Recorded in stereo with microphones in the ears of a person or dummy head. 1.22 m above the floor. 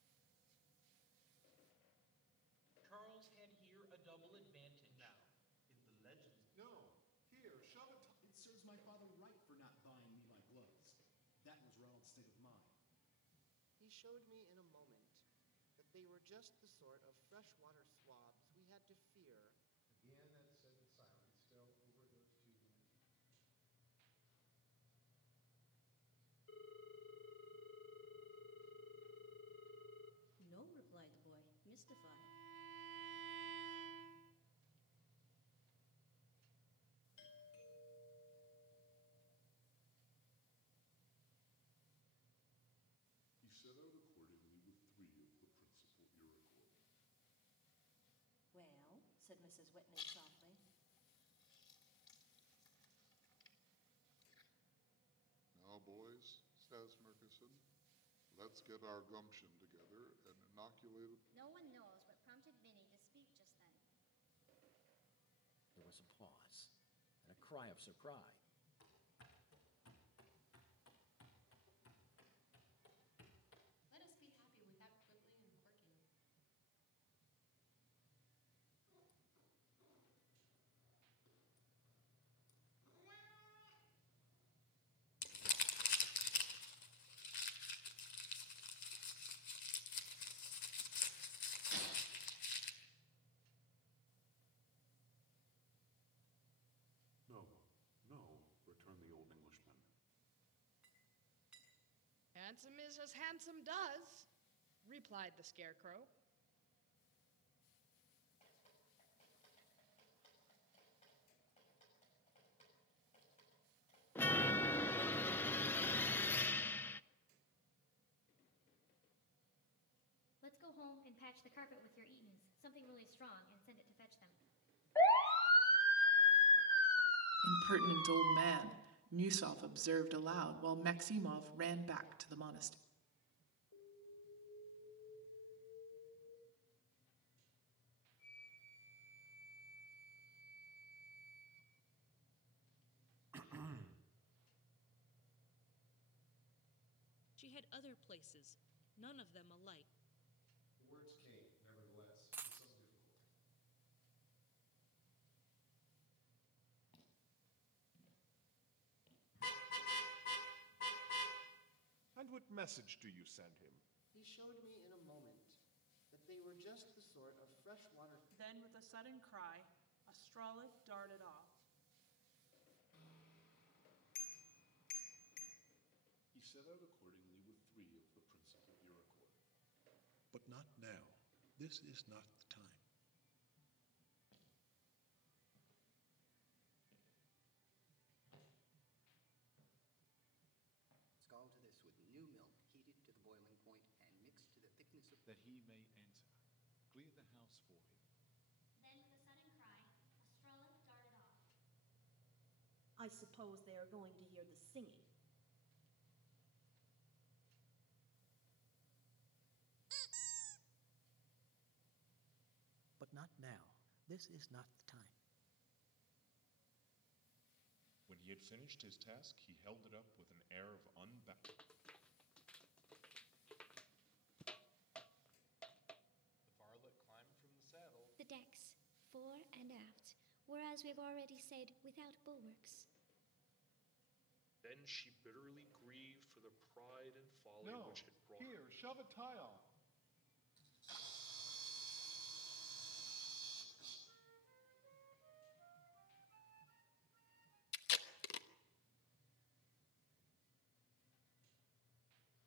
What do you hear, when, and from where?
2.8 s a man speaking: centre (ahead or behind), 5.5 m
4.9 s a man speaking: 5° right (ahead or behind), 8.5 m
6.5 s a man speaking: 50° right (ahead or behind), 3 m
8.2 s a man speaking: 75° left (ahead or behind), 2.5 m
13.8 s a man speaking: 75° right (ahead or behind), 1.5 m
19.9 s a man speaking: 5° left (ahead or behind), 6 m
26.5 s a ringtone: 65° left (ahead or behind), 2.5 m
30.4 s a woman speaking: 55° left (ahead or behind), 2.5 m
31.9 s a violin: 70° right (ahead or behind), 2.5 m
37.2 s a doorbell: 75° left (ahead or behind), 8.5 m
43.4 s a man speaking: 60° left (ahead or behind), 3 m
48.5 s a woman speaking: 10° left (ahead or behind), 3 m
50.0 s a splash: 20° left (ahead or behind), 3.5 m
55.5 s a man speaking: 20° right (ahead or behind), 1.4 m
61.3 s a woman speaking: 55° right (ahead or behind), 2.5 m
65.8 s a man speaking: 25° left (ahead or behind), 0.9 m
68.8 s running footsteps: 75° left (ahead or behind), 5 m; by 73.7 s 70° left (ahead or behind), 7 m
73.9 s a woman speaking: 70° left (ahead or behind), 7 m
78.9 s a cat meowing: 85° left, 7 m
85.2 s crumpling: 50° left (ahead or behind), 1.8 m
91.7 s breaking glass: 55° left (ahead or behind), 7 m
97.3 s a man speaking: 30° right (ahead or behind), 3 m
100.8 s a clink: 5° right (ahead or behind), 7.5 m
102.3 s a woman speaking: 40° right (ahead or behind), 0.9 m
108.4 s dripping: 35° left (ahead or behind), 6.5 m
114.2 s a chime: 10° left (ahead or behind), 0.6 m
120.4 s a woman speaking: 45° left (ahead or behind), 2.5 m
125.0 s a siren: 15° left (ahead or behind), 2 m; by 128.4 s 90° left, 5.5 m
127.4 s a woman speaking: 70° right (ahead or behind), 2.0 m
133.7 s an alarm: 85° left, 6 m
138.2 s a flute: 85° left, 5.5 m
143.3 s throat clearing: 15° right (ahead or behind), 1.5 m
147.4 s a woman speaking: 35° left (ahead or behind), 0.5 m
150.8 s a man speaking: 70° left (ahead or behind), 7 m
152.3 s a dropped coin: 10° right (ahead or behind), 0.7 m
156.9 s footsteps: 35° left (ahead or behind), 9 m; by 159.2 s 45° left (ahead or behind), 12 m
159.3 s a car horn: 55° left (ahead or behind), 5.5 m
162.2 s a man speaking: 45° right (ahead or behind), 0.8 m
164.1 s a man speaking: 75° left (ahead or behind), 2.5 m
168.3 s a woman speaking: 75° right (ahead or behind), 1.7 m
172.9 s a bicycle bell: 50° left (ahead or behind), 8.5 m
176.3 s a man speaking: 30° left (ahead or behind), 3 m
180.3 s a man speaking: 60° right (ahead or behind), 1.2 m
184.3 s footsteps: 65° left (ahead or behind), 7 m; by 191.1 s 80° left, 11.5 m
191.2 s a man speaking: 45° right (ahead or behind), 2.5 m
195.3 s a man speaking: 5° right (ahead or behind), 1.5 m
198.8 s a woman speaking: 60° left (ahead or behind), 9 m
203.0 s a woman speaking: 30° right (ahead or behind), 1.4 m
209.9 s a squeak: 50° right (ahead or behind), 0.6 m
213.0 s a man speaking: 65° right (ahead or behind), 0.6 m
218.1 s a man speaking: 25° right (ahead or behind), 1.6 m
221.4 s a rattle: 5° left (ahead or behind), 0.5 m
226.5 s a man speaking: 10° left (ahead or behind), 2.5 m
228.2 s a woman speaking: 50° right (ahead or behind), 0.7 m
234.6 s a man speaking: centre (ahead or behind), 1.9 m
237.6 s a man speaking: 15° right (ahead or behind), 1.8 m
240.6 s a camera shutter: 20° left (ahead or behind), 7 m
244.1 s a flute: 50° right (ahead or behind), 5.5 m
247.7 s tape being pulled: 60° left (ahead or behind), 1.1 m